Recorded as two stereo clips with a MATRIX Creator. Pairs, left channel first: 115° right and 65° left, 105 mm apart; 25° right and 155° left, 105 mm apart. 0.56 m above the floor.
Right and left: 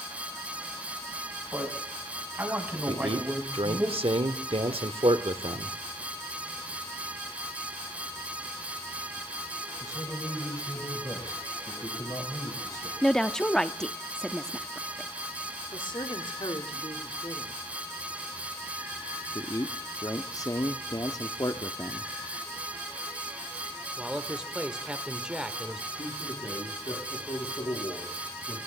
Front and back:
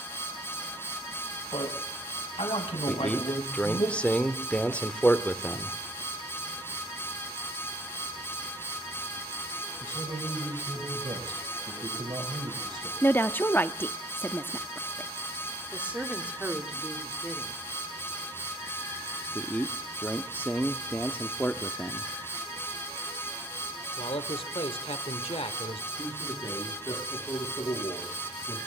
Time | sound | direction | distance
1.5 | a man speaking | 5° right | 4.5 m
2.9 | a man speaking | 55° left | 1.2 m
9.8 | a man speaking | 165° right | 3.5 m
13.0 | a woman speaking | 40° right | 0.7 m
15.7 | a woman speaking | 130° right | 1.6 m
19.4 | a man speaking | 85° right | 0.8 m
24.0 | a man speaking | 15° right | 1.3 m
26.0 | a man speaking | 75° right | 7.5 m